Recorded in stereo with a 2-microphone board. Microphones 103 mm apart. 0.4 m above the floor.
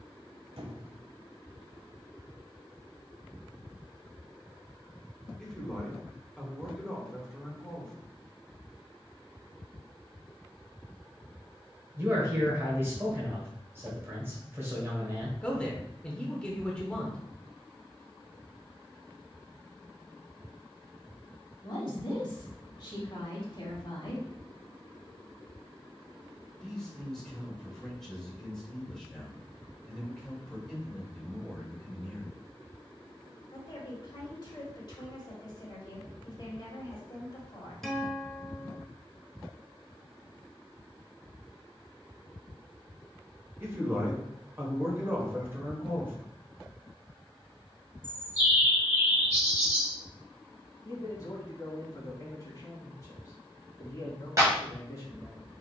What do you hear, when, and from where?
0.6 s a squeak: 65° right (ahead or behind), 0.8 m
5.4 s a man speaking: 5° left (ahead or behind), 1.5 m
12.0 s a man speaking: 25° right (ahead or behind), 1.3 m
15.4 s a man speaking: 10° left (ahead or behind), 0.8 m
21.6 s a woman speaking: 50° left (ahead or behind), 2 m
26.6 s a man speaking: 5° left (ahead or behind), 1.8 m
33.5 s a woman speaking: 45° left (ahead or behind), 2 m
37.8 s a guitar: centre (ahead or behind), 1.2 m
43.6 s a man speaking: 20° right (ahead or behind), 1.7 m
48.0 s a bird: 20° right (ahead or behind), 1.6 m
50.9 s a man speaking: 35° left (ahead or behind), 1.9 m
54.4 s a clap: 35° right (ahead or behind), 1.9 m